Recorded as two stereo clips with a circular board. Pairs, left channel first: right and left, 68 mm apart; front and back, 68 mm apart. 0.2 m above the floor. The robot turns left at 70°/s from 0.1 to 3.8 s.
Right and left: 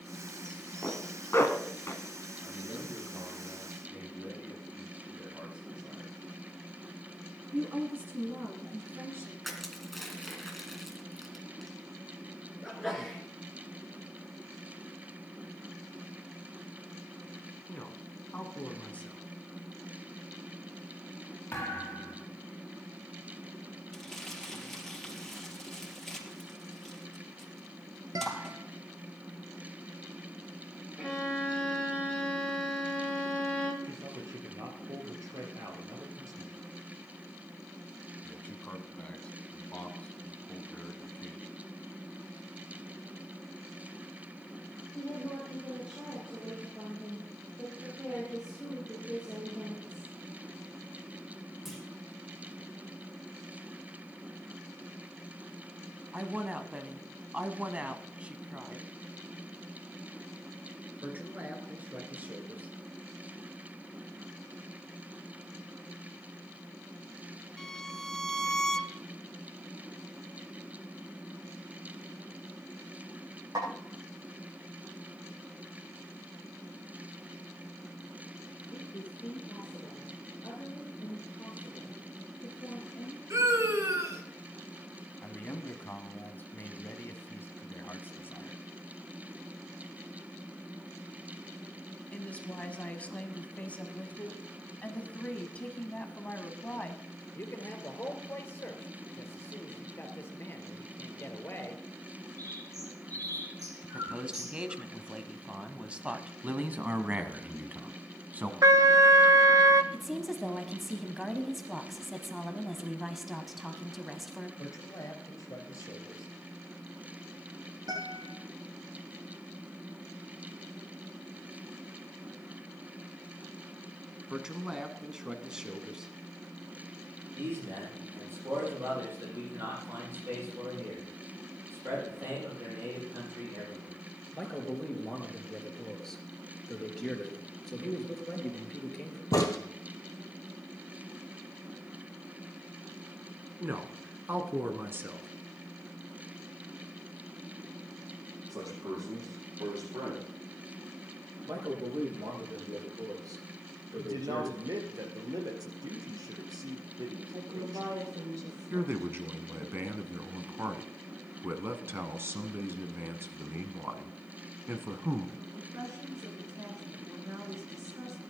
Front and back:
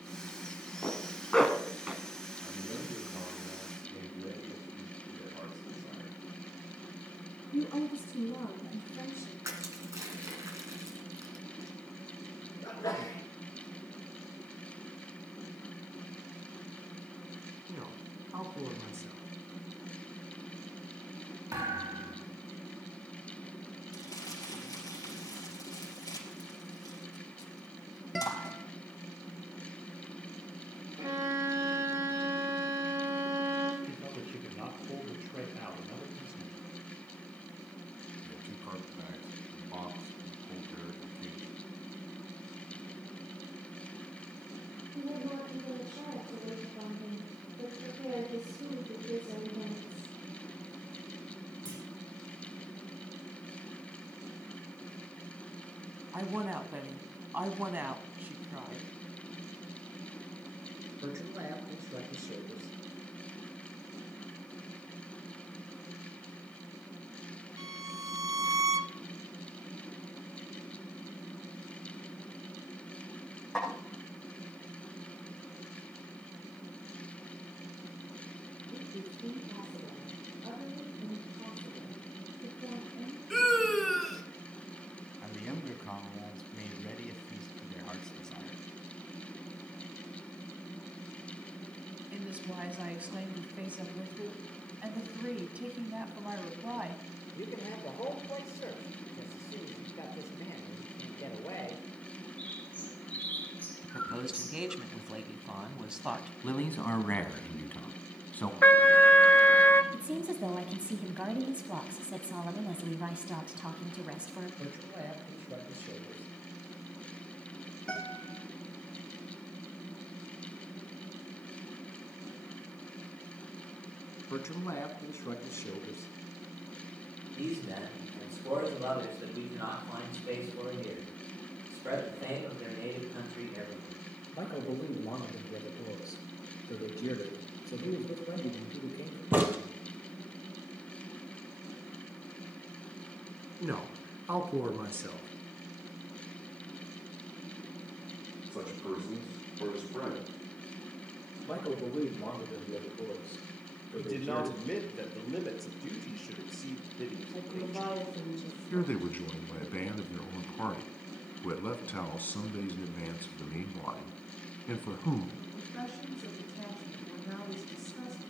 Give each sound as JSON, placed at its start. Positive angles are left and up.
{"t": 0.8, "sound": "a zipper", "azimuth_deg": -35, "distance_m": 1.7}
{"t": 2.4, "sound": "a man speaking", "azimuth_deg": -100, "distance_m": 9.5}
{"t": 7.5, "sound": "a woman speaking", "azimuth_deg": 45, "distance_m": 2.5}
{"t": 9.4, "sound": "crushing", "azimuth_deg": 180, "distance_m": 2.5}
{"t": 12.6, "sound": "a sneeze", "azimuth_deg": -5, "distance_m": 2.5}
{"t": 17.7, "sound": "a man speaking", "azimuth_deg": -150, "distance_m": 2.0}
{"t": 21.5, "sound": "a thud", "azimuth_deg": -150, "distance_m": 5.5}
{"t": 23.9, "sound": "crumpling", "azimuth_deg": -10, "distance_m": 4.0}
{"t": 28.1, "sound": "a guitar", "azimuth_deg": 95, "distance_m": 1.0}
{"t": 31.0, "sound": "a violin", "azimuth_deg": 170, "distance_m": 5.5}
{"t": 33.8, "sound": "a man speaking", "azimuth_deg": 115, "distance_m": 3.5}
{"t": 38.2, "sound": "a man speaking", "azimuth_deg": -145, "distance_m": 1.5}
{"t": 44.9, "sound": "a woman speaking", "azimuth_deg": 165, "distance_m": 7.0}
{"t": 51.6, "sound": "a clunk", "azimuth_deg": 175, "distance_m": 6.5}
{"t": 56.1, "sound": "a woman speaking", "azimuth_deg": 145, "distance_m": 1.3}
{"t": 61.0, "sound": "a man speaking", "azimuth_deg": 150, "distance_m": 3.5}
{"t": 67.6, "sound": "a violin", "azimuth_deg": -175, "distance_m": 0.6}
{"t": 73.5, "sound": "a snare drum", "azimuth_deg": 85, "distance_m": 7.5}
{"t": 78.7, "sound": "a woman speaking", "azimuth_deg": -155, "distance_m": 5.0}
{"t": 83.3, "sound": "a scream", "azimuth_deg": 90, "distance_m": 2.5}
{"t": 85.2, "sound": "a man speaking", "azimuth_deg": -70, "distance_m": 1.2}
{"t": 92.1, "sound": "a woman speaking", "azimuth_deg": -135, "distance_m": 1.3}
{"t": 97.3, "sound": "a man speaking", "azimuth_deg": -40, "distance_m": 3.0}
{"t": 102.4, "sound": "a bird", "azimuth_deg": 70, "distance_m": 5.0}
{"t": 103.8, "sound": "a man speaking", "azimuth_deg": 125, "distance_m": 1.0}
{"t": 106.4, "sound": "a man speaking", "azimuth_deg": 40, "distance_m": 1.4}
{"t": 108.6, "sound": "a trumpet", "azimuth_deg": 60, "distance_m": 0.9}
{"t": 109.9, "sound": "a woman speaking", "azimuth_deg": 170, "distance_m": 1.0}
{"t": 114.6, "sound": "a man speaking", "azimuth_deg": -125, "distance_m": 3.5}
{"t": 117.9, "sound": "a guitar", "azimuth_deg": 80, "distance_m": 8.0}
{"t": 124.3, "sound": "a man speaking", "azimuth_deg": 10, "distance_m": 1.5}
{"t": 127.4, "sound": "a man speaking", "azimuth_deg": 140, "distance_m": 7.0}
{"t": 134.3, "sound": "a man speaking", "azimuth_deg": -10, "distance_m": 4.0}
{"t": 139.3, "sound": "a crack", "azimuth_deg": -120, "distance_m": 2.0}
{"t": 143.6, "sound": "a man speaking", "azimuth_deg": 135, "distance_m": 1.8}
{"t": 148.5, "sound": "a man speaking", "azimuth_deg": 110, "distance_m": 8.0}
{"t": 151.4, "sound": "a man speaking", "azimuth_deg": 75, "distance_m": 6.0}
{"t": 154.0, "sound": "a man speaking", "azimuth_deg": 90, "distance_m": 3.0}
{"t": 157.3, "sound": "a woman speaking", "azimuth_deg": 85, "distance_m": 6.0}
{"t": 158.7, "sound": "a man speaking", "azimuth_deg": 50, "distance_m": 1.4}
{"t": 165.4, "sound": "a woman speaking", "azimuth_deg": 85, "distance_m": 3.0}